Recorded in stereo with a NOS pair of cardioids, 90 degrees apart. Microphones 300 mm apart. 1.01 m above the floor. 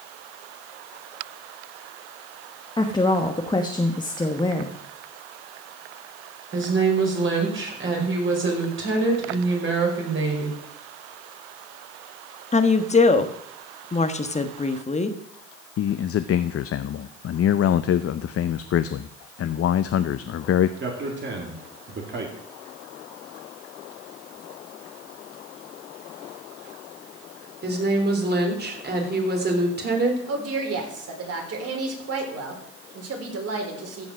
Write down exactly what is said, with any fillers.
After all, the question is still where. His name was Lynch, and he was a lieutenant in the American Navy. How do you do? Marcia said briefly. He is a dangerous animal, a near relative of the famous grizzly, and wise hunters are very... Chapter ten, The Kite. His name was Lynch, and he was a lieutenant... Oh dear, yes, said the doctor, and he's quite well, and she'll be delighted to see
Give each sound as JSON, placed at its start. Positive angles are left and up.
{"t": 2.8, "sound": "a woman speaking", "azimuth_deg": 15, "distance_m": 1.3}
{"t": 6.5, "sound": "a woman speaking", "azimuth_deg": -40, "distance_m": 5.0}
{"t": 12.5, "sound": "a woman speaking", "azimuth_deg": 25, "distance_m": 1.3}
{"t": 15.8, "sound": "a man speaking", "azimuth_deg": 50, "distance_m": 0.6}
{"t": 20.8, "sound": "a man speaking", "azimuth_deg": -40, "distance_m": 2.5}
{"t": 27.6, "sound": "a woman speaking", "azimuth_deg": -35, "distance_m": 3.5}
{"t": 30.3, "sound": "a woman speaking", "azimuth_deg": -55, "distance_m": 4.0}